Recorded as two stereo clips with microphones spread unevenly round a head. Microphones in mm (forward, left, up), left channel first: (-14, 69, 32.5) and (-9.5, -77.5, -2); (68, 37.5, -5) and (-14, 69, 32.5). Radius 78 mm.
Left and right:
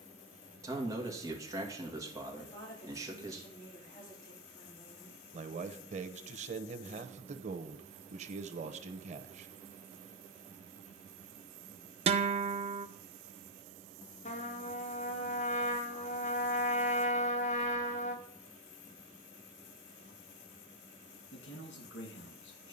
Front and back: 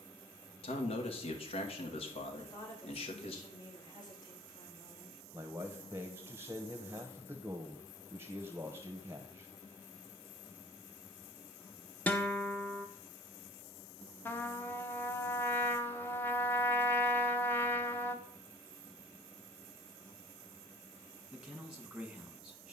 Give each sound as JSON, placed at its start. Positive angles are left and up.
{"t": 0.6, "sound": "a man speaking", "azimuth_deg": -15, "distance_m": 2.0}
{"t": 2.4, "sound": "a woman speaking", "azimuth_deg": 20, "distance_m": 4.0}
{"t": 5.3, "sound": "a man speaking", "azimuth_deg": -135, "distance_m": 1.0}
{"t": 12.1, "sound": "a guitar", "azimuth_deg": -125, "distance_m": 0.6}
{"t": 14.2, "sound": "a trumpet", "azimuth_deg": 55, "distance_m": 1.2}
{"t": 21.3, "sound": "a man speaking", "azimuth_deg": 75, "distance_m": 2.5}